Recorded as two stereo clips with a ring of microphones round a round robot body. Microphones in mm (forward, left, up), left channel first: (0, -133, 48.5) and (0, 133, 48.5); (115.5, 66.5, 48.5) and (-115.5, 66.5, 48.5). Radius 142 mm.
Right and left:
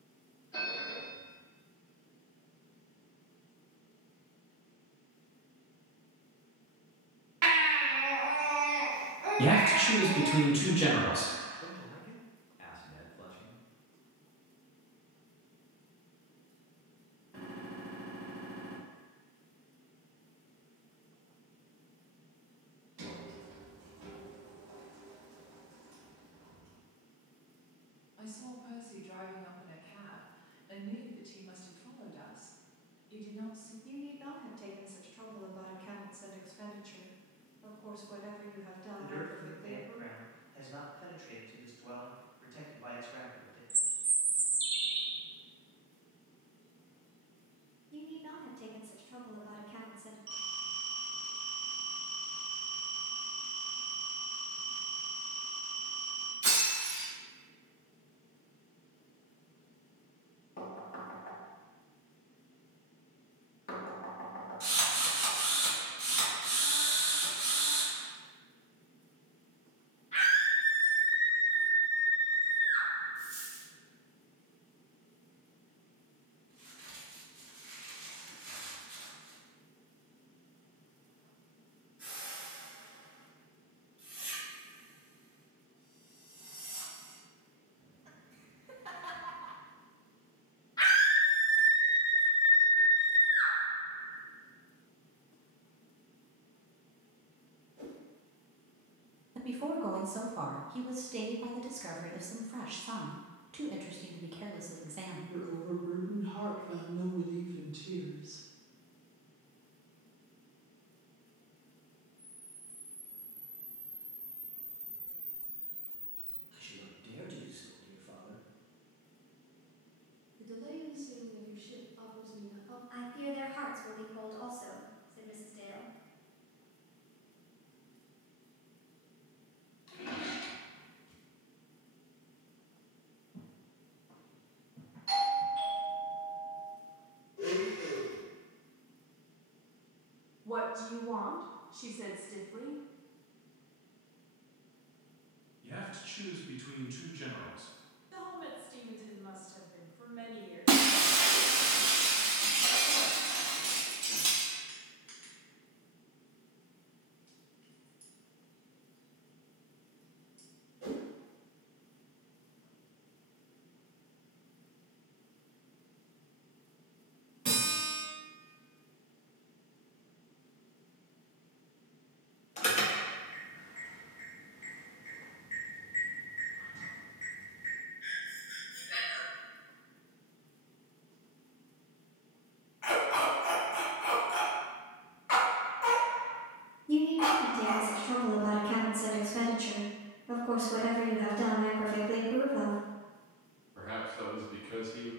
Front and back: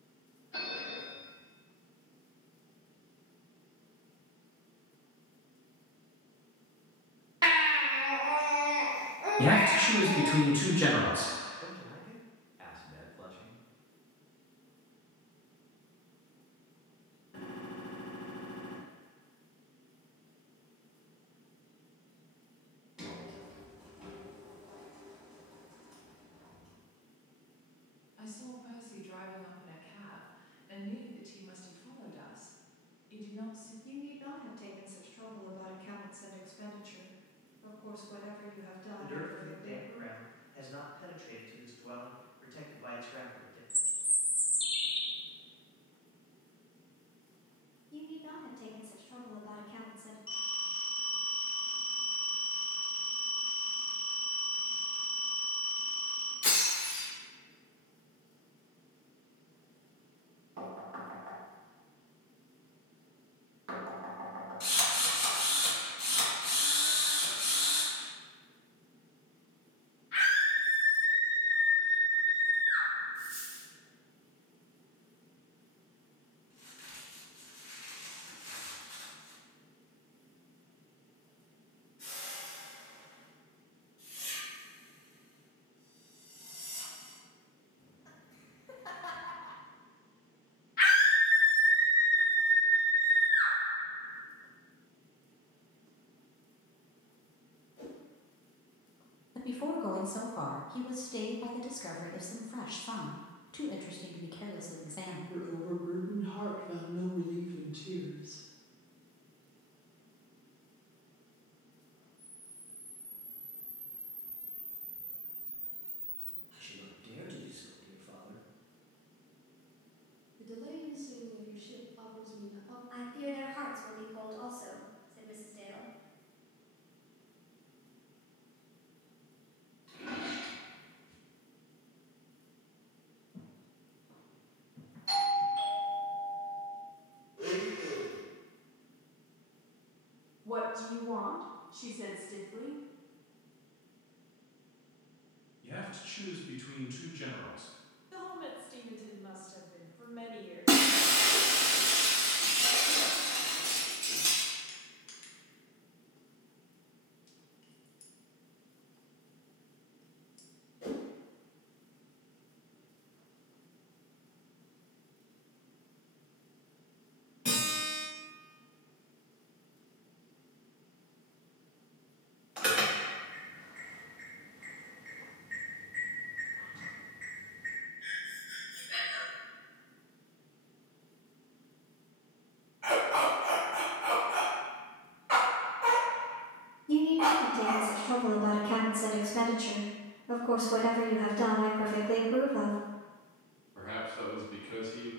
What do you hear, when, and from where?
0.5 s a bell: 15° right, 1.2 m
7.4 s a baby crying: 110° left, 0.9 m
9.4 s a man speaking: 70° right, 0.8 m
11.6 s a man speaking: 85° right, 0.6 m
17.3 s a gunshot: 5° right, 1.6 m
23.0 s a sliding door: 90° left, 0.8 m
28.2 s a woman speaking: 30° right, 0.9 m
33.8 s a woman speaking: 5° right, 0.9 m
39.0 s a man speaking: 10° left, 1.4 m
43.7 s a bird: 90° left, 0.6 m
47.9 s a woman speaking: 55° left, 1.0 m
50.3 s a phone ringing: 65° left, 0.7 m
56.4 s breaking glass: 55° left, 1.1 m
60.6 s knocking: 145° right, 0.5 m
64.6 s a drill: 40° left, 1.8 m
70.1 s a scream: 30° right, 1.2 m
73.2 s a dropped coin: 155° left, 0.9 m
76.5 s a crack: 50° left, 1.5 m
82.0 s a whoosh: 5° left, 1.4 m
87.8 s laughter: 60° left, 0.5 m
90.8 s a scream: 20° right, 0.9 m
97.8 s a whoosh: 40° left, 0.8 m
99.3 s a woman speaking: 55° left, 0.6 m
105.3 s a woman speaking: 100° left, 1.0 m
112.2 s a camera shutter: 155° right, 1.0 m
116.5 s a man speaking: 145° left, 0.7 m
120.4 s a woman speaking: 125° left, 1.0 m
122.9 s a woman speaking: 90° right, 0.9 m
129.9 s a drawer: 85° right, 0.6 m
133.3 s footsteps: 60° right, 0.9 m; by 135.6 s 95° left, 0.8 m
135.1 s a doorbell: 125° left, 1.6 m
137.4 s a blender: 130° right, 1.3 m
140.4 s a woman speaking: 140° left, 0.7 m
145.6 s a man speaking: 45° left, 0.9 m
148.1 s a woman speaking: 85° left, 0.9 m
150.7 s breaking glass: 105° left, 0.9 m
154.7 s crushing: 5° left, 0.7 m
160.8 s a whoosh: 40° left, 1.4 m
167.4 s a guitar: 50° left, 1.8 m
172.6 s an alarm: 100° right, 0.6 m
178.0 s breathing: 35° right, 0.6 m
182.8 s a dog barking: 110° right, 0.8 m
186.9 s a woman speaking: 15° left, 1.1 m
193.8 s a man speaking: 65° left, 1.7 m